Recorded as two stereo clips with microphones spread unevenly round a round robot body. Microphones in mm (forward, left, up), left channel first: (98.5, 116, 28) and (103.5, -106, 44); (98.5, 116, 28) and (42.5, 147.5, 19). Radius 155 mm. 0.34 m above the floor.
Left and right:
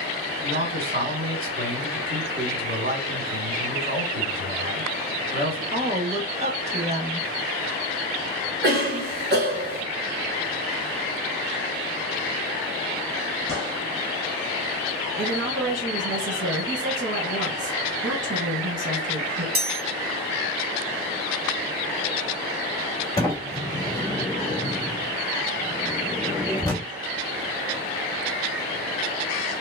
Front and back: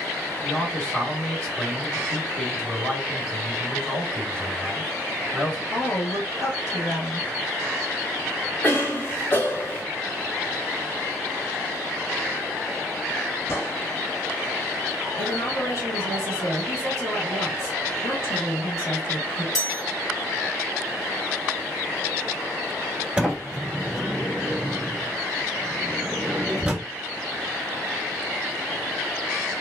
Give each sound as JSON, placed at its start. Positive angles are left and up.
{"t": 0.4, "sound": "a man speaking", "azimuth_deg": -90, "distance_m": 1.7}
{"t": 5.7, "sound": "a woman speaking", "azimuth_deg": -40, "distance_m": 1.3}
{"t": 8.6, "sound": "a cough", "azimuth_deg": -75, "distance_m": 1.7}
{"t": 13.5, "sound": "a gunshot", "azimuth_deg": -65, "distance_m": 2.5}
{"t": 15.2, "sound": "a woman speaking", "azimuth_deg": -60, "distance_m": 3.0}
{"t": 19.6, "sound": "a chime", "azimuth_deg": -45, "distance_m": 2.5}
{"t": 23.2, "sound": "a sliding door", "azimuth_deg": 120, "distance_m": 1.4}